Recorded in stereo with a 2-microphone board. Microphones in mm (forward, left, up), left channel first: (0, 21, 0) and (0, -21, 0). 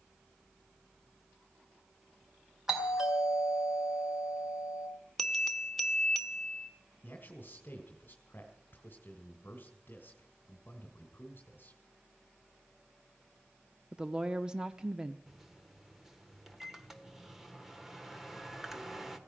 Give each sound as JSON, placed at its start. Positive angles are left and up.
{"t": 2.7, "sound": "a doorbell", "side_deg": -10, "distance_m": 4.5}
{"t": 5.2, "sound": "a bell", "side_deg": 5, "distance_m": 1.0}
{"t": 7.0, "sound": "a man speaking", "side_deg": 50, "distance_m": 1.9}
{"t": 13.9, "sound": "a woman speaking", "side_deg": -15, "distance_m": 0.7}
{"t": 15.3, "sound": "a microwave", "side_deg": -5, "distance_m": 1.4}